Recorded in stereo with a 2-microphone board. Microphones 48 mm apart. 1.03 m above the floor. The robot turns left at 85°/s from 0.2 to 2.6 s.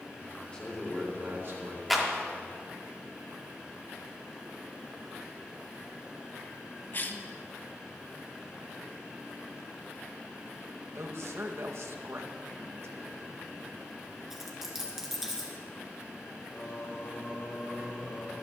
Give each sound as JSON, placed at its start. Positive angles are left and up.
{"t": 0.5, "sound": "a man speaking", "azimuth_deg": 25, "distance_m": 3.5}
{"t": 1.9, "sound": "a clap", "side_deg": 0, "distance_m": 1.7}
{"t": 6.9, "sound": "a cough", "side_deg": 45, "distance_m": 0.9}
{"t": 10.9, "sound": "a woman speaking", "side_deg": -60, "distance_m": 1.0}
{"t": 14.3, "sound": "a dropped coin", "side_deg": -10, "distance_m": 2.5}
{"t": 16.5, "sound": "singing", "side_deg": 50, "distance_m": 3.5}